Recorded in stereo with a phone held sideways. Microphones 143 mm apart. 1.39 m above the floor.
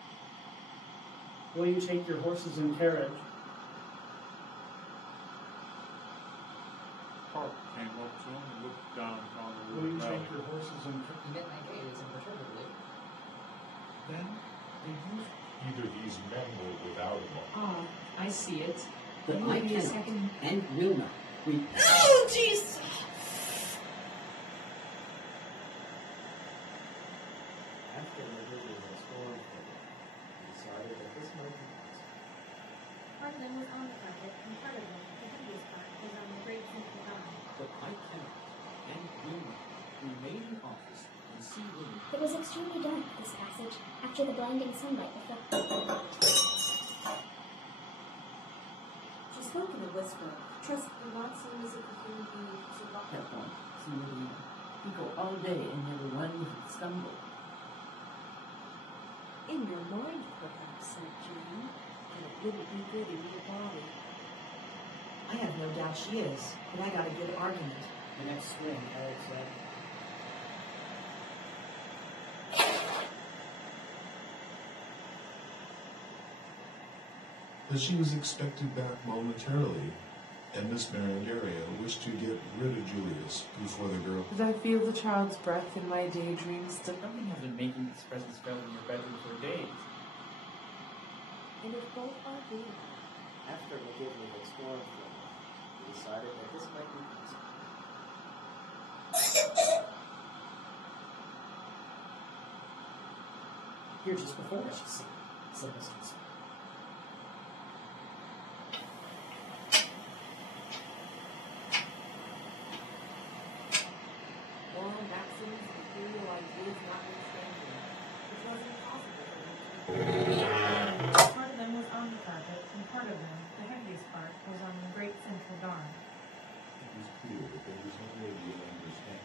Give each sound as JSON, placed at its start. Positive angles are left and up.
{"t": 1.5, "sound": "a man speaking", "side_deg": 60, "distance_m": 1.0}
{"t": 7.3, "sound": "a man speaking", "side_deg": -15, "distance_m": 0.5}
{"t": 9.7, "sound": "a man speaking", "side_deg": -15, "distance_m": 0.5}
{"t": 11.2, "sound": "a man speaking", "side_deg": 40, "distance_m": 1.4}
{"t": 14.0, "sound": "a man speaking", "side_deg": 60, "distance_m": 1.4}
{"t": 15.6, "sound": "a man speaking", "side_deg": 65, "distance_m": 1.4}
{"t": 17.5, "sound": "a woman speaking", "side_deg": 60, "distance_m": 1.4}
{"t": 19.3, "sound": "a man speaking", "side_deg": 80, "distance_m": 1.2}
{"t": 21.7, "sound": "a shout", "side_deg": 65, "distance_m": 0.7}
{"t": 27.9, "sound": "a man speaking", "side_deg": 45, "distance_m": 1.3}
{"t": 33.2, "sound": "a woman speaking", "side_deg": 80, "distance_m": 1.0}
{"t": 37.6, "sound": "a man speaking", "side_deg": 40, "distance_m": 0.8}
{"t": 42.1, "sound": "a woman speaking", "side_deg": 60, "distance_m": 0.5}
{"t": 45.5, "sound": "breaking glass", "side_deg": -25, "distance_m": 0.6}
{"t": 49.3, "sound": "a woman speaking", "side_deg": 75, "distance_m": 0.8}
{"t": 51.0, "sound": "a woman speaking", "side_deg": -10, "distance_m": 0.7}
{"t": 53.1, "sound": "a woman speaking", "side_deg": 25, "distance_m": 1.5}
{"t": 59.5, "sound": "a woman speaking", "side_deg": 55, "distance_m": 0.5}
{"t": 65.3, "sound": "a man speaking", "side_deg": 45, "distance_m": 1.4}
{"t": 68.2, "sound": "a man speaking", "side_deg": 75, "distance_m": 0.7}
{"t": 72.5, "sound": "a splash", "side_deg": 40, "distance_m": 0.6}
{"t": 77.7, "sound": "a man speaking", "side_deg": 40, "distance_m": 1.4}
{"t": 84.3, "sound": "a woman speaking", "side_deg": 15, "distance_m": 0.6}
{"t": 87.0, "sound": "a man speaking", "side_deg": 0, "distance_m": 0.9}
{"t": 91.6, "sound": "a woman speaking", "side_deg": 35, "distance_m": 0.5}
{"t": 93.5, "sound": "a man speaking", "side_deg": -25, "distance_m": 0.6}
{"t": 99.1, "sound": "a baby crying", "side_deg": 40, "distance_m": 0.7}
{"t": 104.0, "sound": "a man speaking", "side_deg": 85, "distance_m": 0.7}
{"t": 108.7, "sound": "ticking", "side_deg": 20, "distance_m": 1.2}
{"t": 114.7, "sound": "a woman speaking", "side_deg": 75, "distance_m": 0.9}
{"t": 119.9, "sound": "a door slam", "side_deg": -10, "distance_m": 0.6}
{"t": 121.3, "sound": "a woman speaking", "side_deg": 60, "distance_m": 1.4}
{"t": 126.8, "sound": "a man speaking", "side_deg": 70, "distance_m": 1.5}